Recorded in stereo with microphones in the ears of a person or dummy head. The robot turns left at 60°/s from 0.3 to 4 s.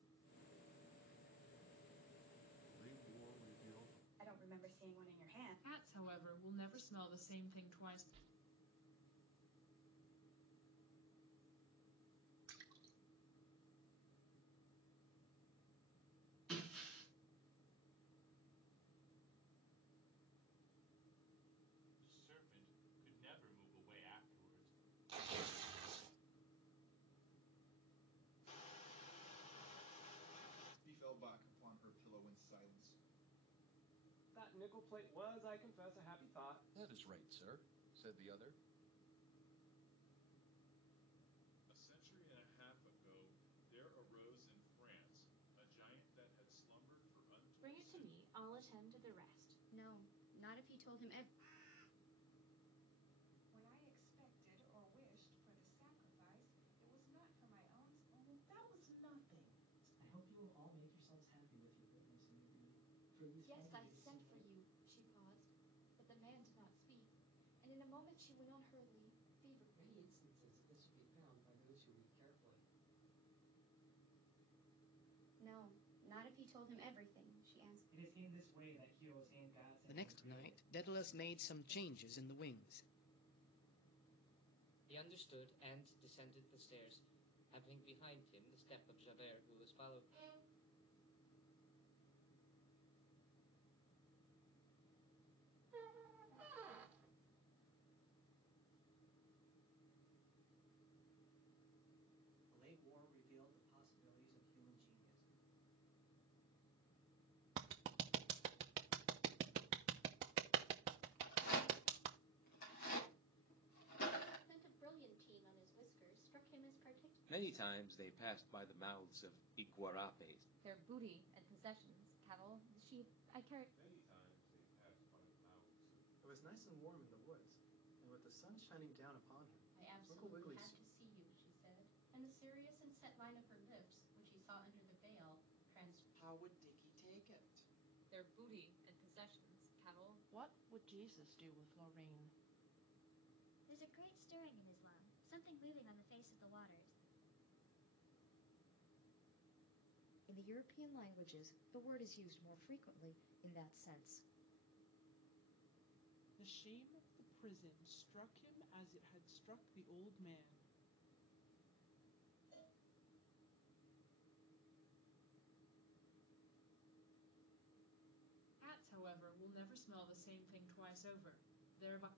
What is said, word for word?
I don't remember seeing one in your hand. Cats, however, will never smell the same thing twice. The serpent could never move away afterwards. He fell back upon her pillow in silence. That nickel plate was, I confess, a happy thought. That is right, sir, said the other. A century and a half ago, there arose in France a giant that had slumbered for untold. Bring it to me. I'll attend to the rest. No, not if you told him every... When I expected or wished for the sacrifice, it was not for my own... Oh, that was nothing. I hope you will all make yourselves happy with your goodness and your beauty. Yes, I sent for you, she paused, but the man did not speak, and in a moment she went on hurriedly, fevered. Many instances of this will be found by those who read carefully. No, not if he told him everything, she answered. It is in this way that Kyo's hand got sent. The next night, Daedalus made some changes in the wings. He understood and descended the stairs, having behind him the step of Javert, who was followed. War revealed the possibilities of human genius. Sent a brilliantine on his whiskers struck him as particular. Many times they passed by the mouths of Iguarapes. Their booty and possessions, cattle, sheep, I carried. Many times they passed by the mouths. It was nice and warm in the woods, and with the sun shining down upon him. I absolutely had to see you, she said. And the serious and set line of her lips, which he saw under the veil, transformed. How would Dickie take it? Their booty and possessions, cattle. What would Jesus do with Lorraine? There's a great stirring in Islam, something moving on the face of the waters. In the European languages, the word is used more frequently in that sense. The shame of the prison struck him as it had struck the old man. Cats, however, will never smell the same thing twice over, thereby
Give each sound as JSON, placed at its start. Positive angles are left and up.
{"t": 2.7, "sound": "a man speaking", "azimuth_deg": 80, "distance_m": 1.8}
{"t": 4.2, "sound": "a woman speaking", "side_deg": -15, "distance_m": 4.0}
{"t": 5.6, "sound": "a woman speaking", "side_deg": 85, "distance_m": 1.8}
{"t": 8.1, "sound": "a whoosh", "side_deg": -35, "distance_m": 0.8}
{"t": 12.5, "sound": "a splash", "side_deg": -20, "distance_m": 1.7}
{"t": 16.5, "sound": "breaking glass", "side_deg": 5, "distance_m": 4.5}
{"t": 22.0, "sound": "a man speaking", "side_deg": -5, "distance_m": 6.0}
{"t": 25.1, "sound": "tearing paper", "side_deg": -30, "distance_m": 1.6}
{"t": 28.5, "sound": "crushing", "side_deg": 40, "distance_m": 0.7}
{"t": 30.9, "sound": "a man speaking", "side_deg": 45, "distance_m": 3.5}
{"t": 34.4, "sound": "a man speaking", "side_deg": 10, "distance_m": 1.8}
{"t": 36.8, "sound": "a man speaking", "side_deg": -40, "distance_m": 1.1}
{"t": 41.7, "sound": "a man speaking", "side_deg": 70, "distance_m": 1.8}
{"t": 47.6, "sound": "a woman speaking", "side_deg": -20, "distance_m": 2.5}
{"t": 49.7, "sound": "a woman speaking", "side_deg": 60, "distance_m": 1.2}
{"t": 51.4, "sound": "a bird", "side_deg": 10, "distance_m": 6.0}
{"t": 53.5, "sound": "a woman speaking", "side_deg": -15, "distance_m": 5.5}
{"t": 58.1, "sound": "a woman speaking", "side_deg": -10, "distance_m": 8.0}
{"t": 60.0, "sound": "a man speaking", "side_deg": -15, "distance_m": 7.5}
{"t": 63.5, "sound": "a woman speaking", "side_deg": 15, "distance_m": 3.5}
{"t": 69.7, "sound": "a man speaking", "side_deg": -10, "distance_m": 9.0}
{"t": 75.4, "sound": "a woman speaking", "side_deg": -20, "distance_m": 4.0}
{"t": 77.9, "sound": "a man speaking", "side_deg": -20, "distance_m": 6.0}
{"t": 79.9, "sound": "a man speaking", "side_deg": 50, "distance_m": 0.5}
{"t": 84.9, "sound": "a man speaking", "side_deg": 30, "distance_m": 1.6}
{"t": 90.1, "sound": "a violin", "side_deg": -10, "distance_m": 6.5}
{"t": 95.7, "sound": "a squeak", "side_deg": -10, "distance_m": 1.2}
{"t": 102.5, "sound": "a man speaking", "side_deg": -5, "distance_m": 8.0}
{"t": 107.6, "sound": "a clap", "side_deg": -25, "distance_m": 0.7}
{"t": 111.2, "sound": "a rattle", "side_deg": 55, "distance_m": 2.5}
{"t": 114.5, "sound": "a woman speaking", "side_deg": 15, "distance_m": 4.5}
{"t": 117.3, "sound": "a man speaking", "side_deg": 15, "distance_m": 0.9}
{"t": 120.6, "sound": "a woman speaking", "side_deg": -30, "distance_m": 0.8}
{"t": 123.8, "sound": "a man speaking", "side_deg": 0, "distance_m": 6.0}
{"t": 126.2, "sound": "a man speaking", "side_deg": 10, "distance_m": 3.0}
{"t": 129.8, "sound": "a woman speaking", "side_deg": -15, "distance_m": 5.0}
{"t": 136.2, "sound": "a woman speaking", "side_deg": 40, "distance_m": 2.0}
{"t": 138.1, "sound": "a woman speaking", "side_deg": -30, "distance_m": 2.0}
{"t": 140.3, "sound": "a woman speaking", "side_deg": -5, "distance_m": 0.9}
{"t": 143.7, "sound": "a woman speaking", "side_deg": 65, "distance_m": 1.1}
{"t": 150.3, "sound": "a woman speaking", "side_deg": 55, "distance_m": 0.8}
{"t": 156.4, "sound": "a woman speaking", "side_deg": 30, "distance_m": 0.9}
{"t": 162.5, "sound": "a cowbell", "side_deg": 15, "distance_m": 6.0}
{"t": 168.6, "sound": "a woman speaking", "side_deg": 85, "distance_m": 2.0}